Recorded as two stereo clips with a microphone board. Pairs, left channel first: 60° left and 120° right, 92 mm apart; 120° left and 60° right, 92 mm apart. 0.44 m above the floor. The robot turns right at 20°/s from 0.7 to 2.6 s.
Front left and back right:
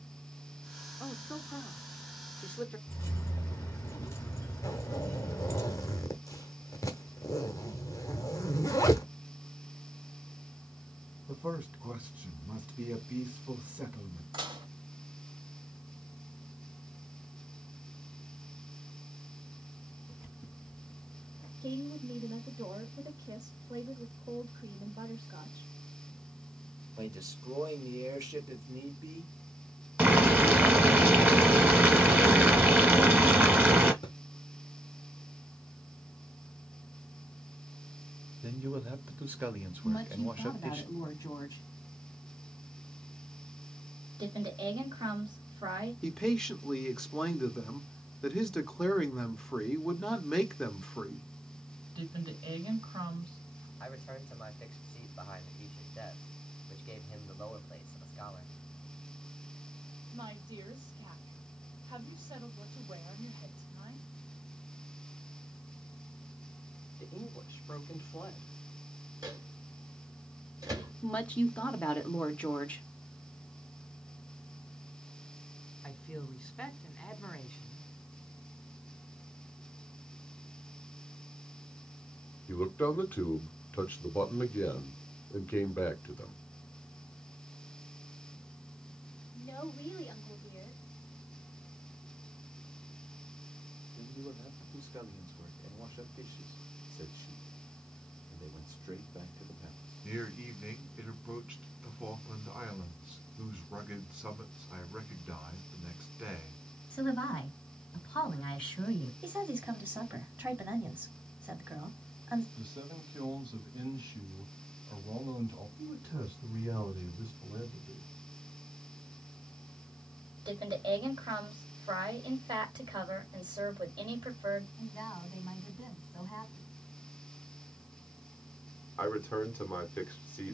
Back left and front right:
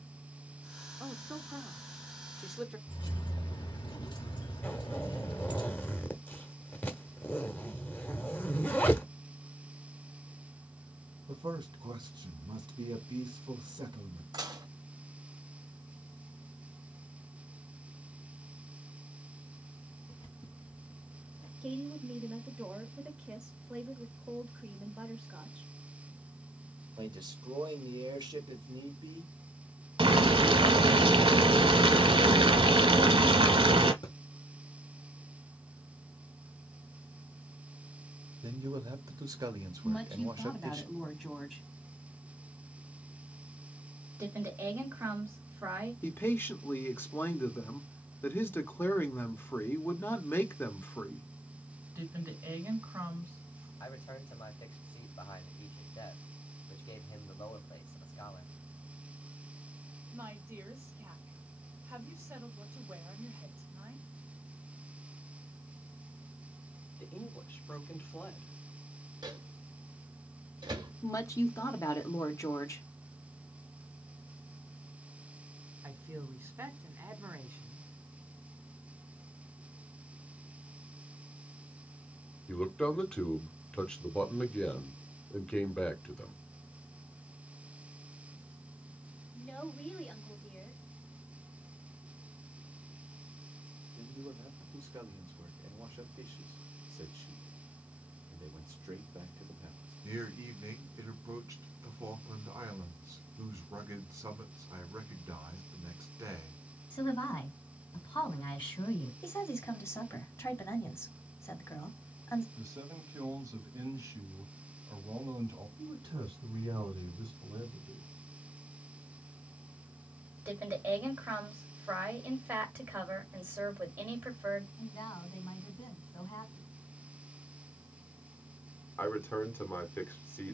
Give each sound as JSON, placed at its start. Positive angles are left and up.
{"t": 1.0, "sound": "a man speaking", "azimuth_deg": -5, "distance_m": 0.7}
{"t": 2.9, "sound": "keys jangling", "azimuth_deg": 115, "distance_m": 0.7}
{"t": 4.6, "sound": "a zipper", "azimuth_deg": 65, "distance_m": 0.8}
{"t": 11.3, "sound": "a man speaking", "azimuth_deg": -50, "distance_m": 1.3}
{"t": 14.3, "sound": "dishes clattering", "azimuth_deg": -95, "distance_m": 1.3}
{"t": 20.1, "sound": "footsteps", "azimuth_deg": 160, "distance_m": 1.2}
{"t": 21.6, "sound": "a woman speaking", "azimuth_deg": -140, "distance_m": 1.4}
{"t": 27.0, "sound": "a man speaking", "azimuth_deg": -80, "distance_m": 1.5}
{"t": 30.0, "sound": "boiling", "azimuth_deg": -50, "distance_m": 1.0}
{"t": 34.0, "sound": "a thud", "azimuth_deg": 90, "distance_m": 1.9}
{"t": 38.4, "sound": "a man speaking", "azimuth_deg": -55, "distance_m": 1.0}
{"t": 39.8, "sound": "a woman speaking", "azimuth_deg": 40, "distance_m": 1.0}
{"t": 44.2, "sound": "a woman speaking", "azimuth_deg": -120, "distance_m": 1.9}
{"t": 46.0, "sound": "a man speaking", "azimuth_deg": 135, "distance_m": 0.8}
{"t": 52.0, "sound": "a woman speaking", "azimuth_deg": -120, "distance_m": 2.5}
{"t": 53.8, "sound": "a man speaking", "azimuth_deg": 135, "distance_m": 2.5}
{"t": 60.1, "sound": "a woman speaking", "azimuth_deg": -115, "distance_m": 2.0}
{"t": 67.0, "sound": "a woman speaking", "azimuth_deg": 80, "distance_m": 1.3}
{"t": 69.2, "sound": "a microwave", "azimuth_deg": -85, "distance_m": 1.5}
{"t": 71.0, "sound": "a woman speaking", "azimuth_deg": 125, "distance_m": 0.9}
{"t": 75.8, "sound": "a man speaking", "azimuth_deg": -15, "distance_m": 1.0}
{"t": 82.5, "sound": "a man speaking", "azimuth_deg": 55, "distance_m": 1.0}
{"t": 89.3, "sound": "a woman speaking", "azimuth_deg": 65, "distance_m": 1.4}
{"t": 94.0, "sound": "a man speaking", "azimuth_deg": -85, "distance_m": 1.3}
{"t": 100.0, "sound": "a man speaking", "azimuth_deg": -50, "distance_m": 1.7}
{"t": 106.9, "sound": "a woman speaking", "azimuth_deg": 140, "distance_m": 2.5}
{"t": 109.2, "sound": "a woman speaking", "azimuth_deg": 175, "distance_m": 1.8}
{"t": 112.5, "sound": "a man speaking", "azimuth_deg": -105, "distance_m": 2.0}
{"t": 115.8, "sound": "a man speaking", "azimuth_deg": -65, "distance_m": 1.6}
{"t": 120.5, "sound": "a woman speaking", "azimuth_deg": -120, "distance_m": 2.0}
{"t": 124.8, "sound": "a woman speaking", "azimuth_deg": 135, "distance_m": 2.5}
{"t": 129.0, "sound": "a man speaking", "azimuth_deg": 90, "distance_m": 1.0}